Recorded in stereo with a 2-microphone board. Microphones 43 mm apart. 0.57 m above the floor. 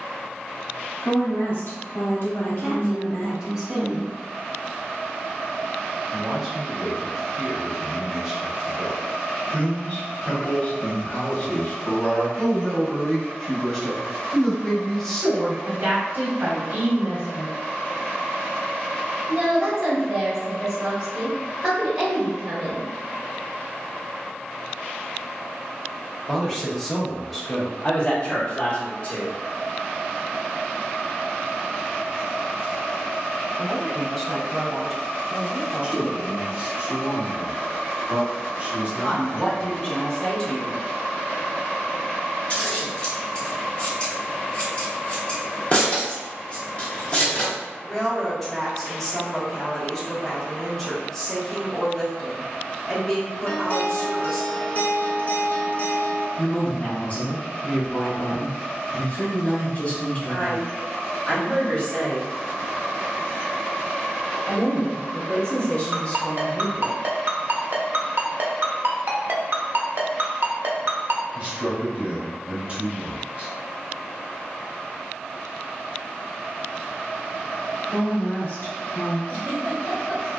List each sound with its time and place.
1.0 s a woman speaking: 60° left (ahead or behind), 1.1 m
2.5 s a woman speaking: 15° right (ahead or behind), 0.6 m
6.1 s a man speaking: 15° right (ahead or behind), 1.2 m
9.5 s a man speaking: 35° left (ahead or behind), 1.3 m
12.4 s a man speaking: 10° left (ahead or behind), 0.9 m
15.7 s a woman speaking: 40° right (ahead or behind), 1.3 m
19.3 s a woman speaking: 15° right (ahead or behind), 0.9 m
26.3 s a man speaking: 5° left (ahead or behind), 0.9 m
27.8 s a man speaking: 30° left (ahead or behind), 1.1 m
33.6 s a woman speaking: 5° right (ahead or behind), 0.9 m
35.8 s a man speaking: 35° right (ahead or behind), 1.6 m
39.0 s a woman speaking: 20° left (ahead or behind), 0.8 m
42.5 s scissors: 30° left (ahead or behind), 1.1 m
47.8 s a woman speaking: 5° left (ahead or behind), 1.4 m
53.5 s a guitar: 40° left (ahead or behind), 0.5 m
56.4 s a woman speaking: 40° left (ahead or behind), 1.3 m
60.3 s a woman speaking: 35° left (ahead or behind), 1.3 m
64.5 s a woman speaking: 25° left (ahead or behind), 1.9 m
65.9 s a ringtone: 55° right (ahead or behind), 0.6 m
71.3 s a man speaking: 30° right (ahead or behind), 1.5 m
77.9 s a woman speaking: 55° left (ahead or behind), 1.1 m
79.3 s a giggle: 35° left (ahead or behind), 1.3 m